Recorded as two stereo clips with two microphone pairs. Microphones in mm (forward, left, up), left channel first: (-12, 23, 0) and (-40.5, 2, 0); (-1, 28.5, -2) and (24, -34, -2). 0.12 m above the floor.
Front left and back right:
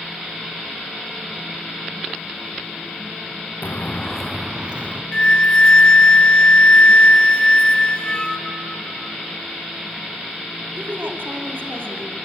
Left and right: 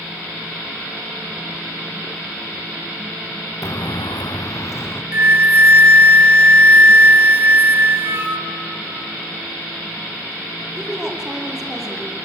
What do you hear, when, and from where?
3.6 s footsteps: 65° left, 0.9 m; by 5.0 s 165° left, 1.5 m
5.1 s a flute: 20° right, 1.0 m
10.8 s a woman speaking: 150° right, 3.5 m